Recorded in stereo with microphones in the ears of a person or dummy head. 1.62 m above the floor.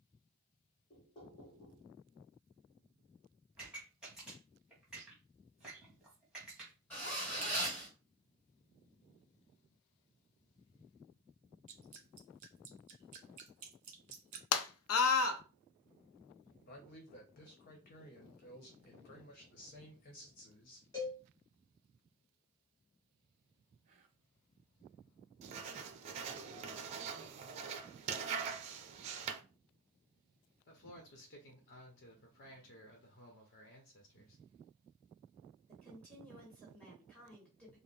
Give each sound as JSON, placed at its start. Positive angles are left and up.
{"t": 0.9, "sound": "knocking", "side_deg": 30, "distance_m": 1.3}
{"t": 3.5, "sound": "a pop", "side_deg": -5, "distance_m": 1.8}
{"t": 6.9, "sound": "a zipper", "side_deg": 10, "distance_m": 2.5}
{"t": 11.7, "sound": "dripping", "side_deg": -35, "distance_m": 1.1}
{"t": 14.5, "sound": "a scream", "side_deg": 80, "distance_m": 0.6}
{"t": 16.7, "sound": "a man speaking", "side_deg": 50, "distance_m": 1.3}
{"t": 20.9, "sound": "a cowbell", "side_deg": 15, "distance_m": 1.6}
{"t": 23.8, "sound": "whispering", "side_deg": -25, "distance_m": 0.6}
{"t": 25.4, "sound": "writing", "side_deg": -40, "distance_m": 0.7}
{"t": 30.7, "sound": "a man speaking", "side_deg": 55, "distance_m": 0.9}
{"t": 35.7, "sound": "a woman speaking", "side_deg": 5, "distance_m": 2.5}